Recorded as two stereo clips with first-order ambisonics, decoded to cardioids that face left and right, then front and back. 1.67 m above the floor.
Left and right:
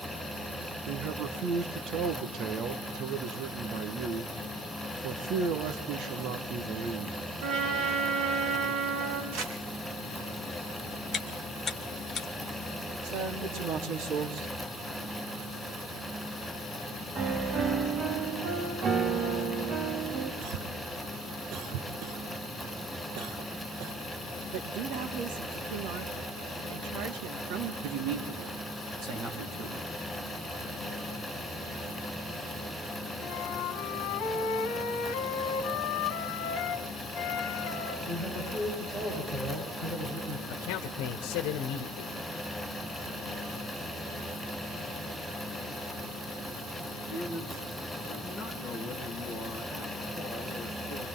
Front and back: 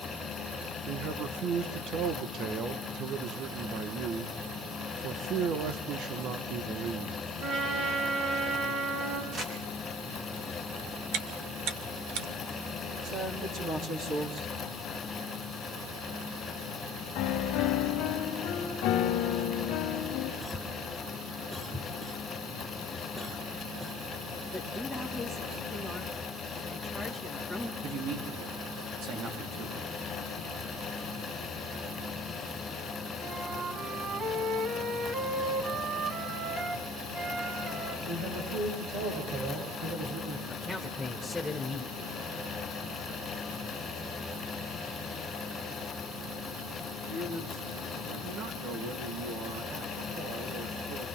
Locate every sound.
0.9 s a man speaking: 130° right, 1.3 m
7.4 s a trumpet: 120° right, 6 m
9.3 s crumpling: 115° right, 4 m
11.1 s chewing: 160° left, 1.5 m
13.0 s a woman speaking: 125° right, 3 m
17.1 s a piano: 30° right, 1.6 m
20.4 s a cough: 95° right, 1.2 m
24.5 s a woman speaking: 95° right, 2 m
27.8 s a man speaking: 135° right, 3.5 m
33.2 s a flute: 115° left, 2.5 m
38.1 s a man speaking: 165° right, 7.5 m
40.5 s a man speaking: 85° left, 1.3 m
47.1 s a man speaking: 175° left, 3.5 m